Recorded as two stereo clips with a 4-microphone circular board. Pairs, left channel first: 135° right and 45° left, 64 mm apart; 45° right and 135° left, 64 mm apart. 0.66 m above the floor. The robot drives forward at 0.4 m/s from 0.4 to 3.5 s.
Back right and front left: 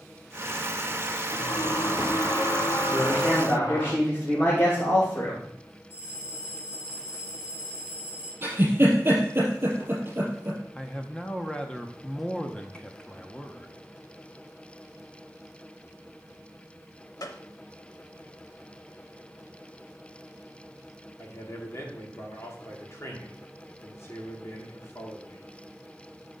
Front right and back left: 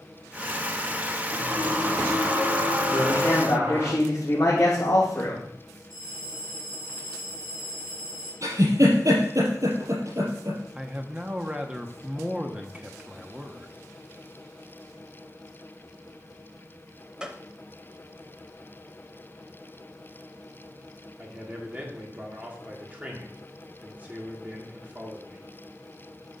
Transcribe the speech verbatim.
We have a hand doctor. She needs to be my guest all through. I have now rather more than kept my word. I had evidently gone off by the train, and Sailor Ben had followed me.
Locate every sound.
1.3 s a squeak: 155° right, 1.5 m; by 3.9 s 165° right, 2.5 m
2.9 s a man speaking: 85° right, 2.5 m; by 5.4 s 90° right, 2.5 m
5.9 s a bell: 170° left, 5 m
8.4 s a giggle: 100° left, 4.5 m
10.8 s a man speaking: 175° left, 0.8 m
17.2 s a gunshot: 150° right, 0.7 m
21.2 s a man speaking: 165° right, 1.9 m